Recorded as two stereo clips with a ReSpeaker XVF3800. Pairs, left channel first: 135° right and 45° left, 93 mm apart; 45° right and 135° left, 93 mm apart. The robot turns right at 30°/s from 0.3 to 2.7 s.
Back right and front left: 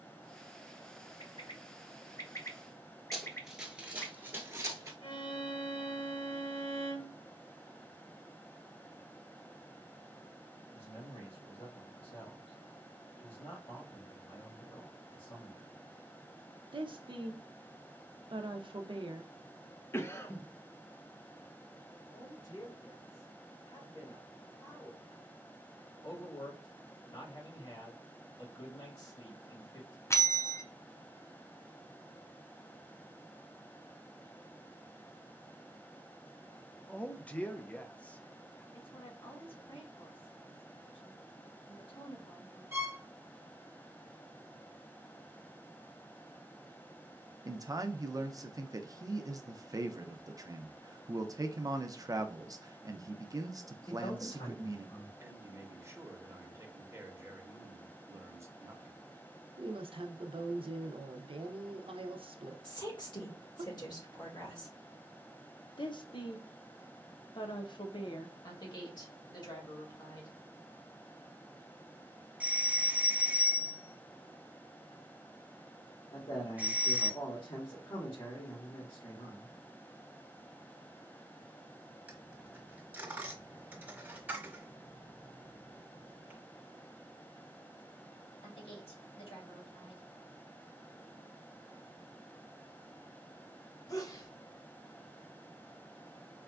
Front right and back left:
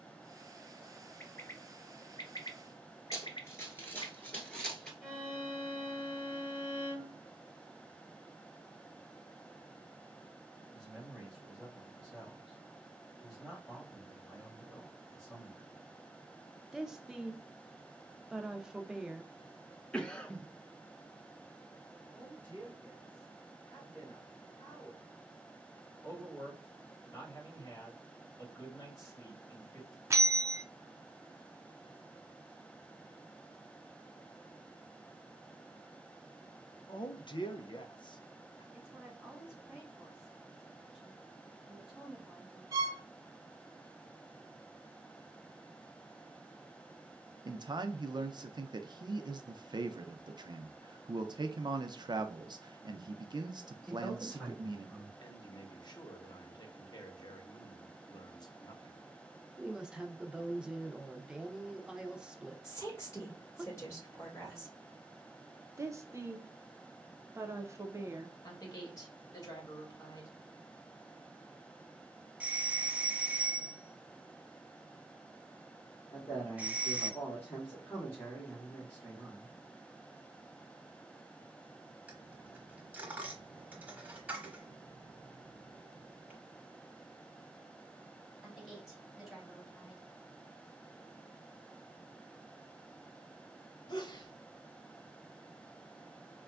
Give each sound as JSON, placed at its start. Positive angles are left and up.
{"t": 1.2, "sound": "a bird", "azimuth_deg": -115, "distance_m": 0.6}
{"t": 3.1, "sound": "running footsteps", "azimuth_deg": -50, "distance_m": 1.2}
{"t": 5.0, "sound": "a violin", "azimuth_deg": -135, "distance_m": 1.8}
{"t": 10.7, "sound": "a man speaking", "azimuth_deg": -140, "distance_m": 1.8}
{"t": 16.7, "sound": "a woman speaking", "azimuth_deg": 50, "distance_m": 0.6}
{"t": 19.9, "sound": "a cough", "azimuth_deg": -115, "distance_m": 0.5}
{"t": 22.1, "sound": "a man speaking", "azimuth_deg": -100, "distance_m": 2.0}
{"t": 26.0, "sound": "a man speaking", "azimuth_deg": -95, "distance_m": 1.8}
{"t": 30.1, "sound": "a bell", "azimuth_deg": 180, "distance_m": 0.5}
{"t": 36.9, "sound": "a man speaking", "azimuth_deg": -60, "distance_m": 0.5}
{"t": 38.7, "sound": "a woman speaking", "azimuth_deg": -145, "distance_m": 1.8}
{"t": 42.7, "sound": "a violin", "azimuth_deg": 100, "distance_m": 0.9}
{"t": 47.5, "sound": "a man speaking", "azimuth_deg": 95, "distance_m": 0.5}
{"t": 53.9, "sound": "a man speaking", "azimuth_deg": -125, "distance_m": 2.0}
{"t": 55.2, "sound": "a man speaking", "azimuth_deg": -10, "distance_m": 0.9}
{"t": 59.6, "sound": "a woman speaking", "azimuth_deg": 55, "distance_m": 0.6}
{"t": 62.6, "sound": "a woman speaking", "azimuth_deg": -100, "distance_m": 1.8}
{"t": 65.8, "sound": "a woman speaking", "azimuth_deg": -165, "distance_m": 0.7}
{"t": 68.4, "sound": "a woman speaking", "azimuth_deg": -95, "distance_m": 1.7}
{"t": 72.4, "sound": "a doorbell", "azimuth_deg": 85, "distance_m": 0.5}
{"t": 76.1, "sound": "a man speaking", "azimuth_deg": -110, "distance_m": 1.5}
{"t": 82.1, "sound": "a dropped coin", "azimuth_deg": 90, "distance_m": 1.0}
{"t": 88.4, "sound": "a woman speaking", "azimuth_deg": -140, "distance_m": 1.9}
{"t": 93.9, "sound": "a sneeze", "azimuth_deg": -85, "distance_m": 1.0}